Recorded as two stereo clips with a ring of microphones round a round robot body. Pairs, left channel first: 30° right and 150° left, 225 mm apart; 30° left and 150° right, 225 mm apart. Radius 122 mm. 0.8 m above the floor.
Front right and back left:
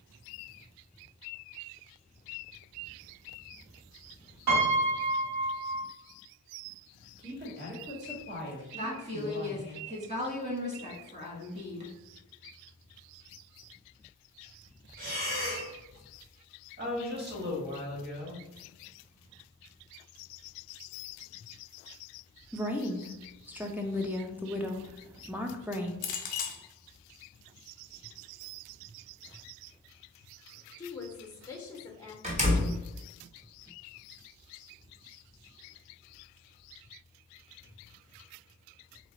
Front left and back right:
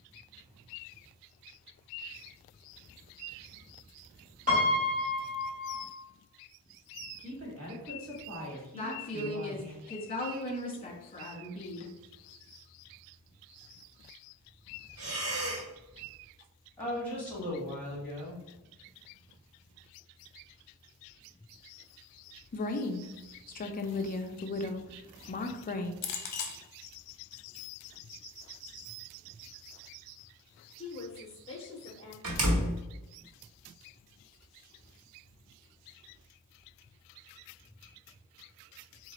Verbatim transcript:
Keep an adequate supply of that feeling is his value and respect for Adam Bede. Oh, just a little while ago. Vrain, struck in Lydia, the widow. Mark Vrain. He was suspicious of Adam.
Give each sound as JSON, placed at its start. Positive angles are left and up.
{"t": 4.5, "sound": "a piano", "azimuth_deg": 155, "distance_m": 1.7}
{"t": 7.2, "sound": "a woman speaking", "azimuth_deg": 180, "distance_m": 1.5}
{"t": 8.7, "sound": "a woman speaking", "azimuth_deg": 95, "distance_m": 1.3}
{"t": 15.0, "sound": "breathing", "azimuth_deg": -160, "distance_m": 1.3}
{"t": 16.8, "sound": "a woman speaking", "azimuth_deg": 110, "distance_m": 1.6}
{"t": 22.5, "sound": "a woman speaking", "azimuth_deg": 70, "distance_m": 0.6}
{"t": 26.0, "sound": "a clink", "azimuth_deg": 25, "distance_m": 0.7}
{"t": 30.8, "sound": "a woman speaking", "azimuth_deg": 40, "distance_m": 0.9}
{"t": 32.2, "sound": "a door slam", "azimuth_deg": -150, "distance_m": 1.1}